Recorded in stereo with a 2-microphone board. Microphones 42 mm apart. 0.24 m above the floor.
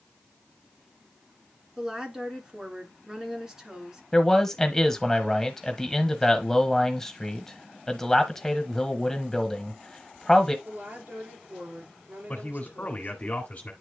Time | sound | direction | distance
1.8 | a woman speaking | 15° right (ahead or behind) | 2.5 m
4.1 | a man speaking | 10° left (ahead or behind) | 1.2 m
10.7 | a woman speaking | 45° right (ahead or behind) | 4 m
12.3 | a man speaking | 45° left (ahead or behind) | 1.9 m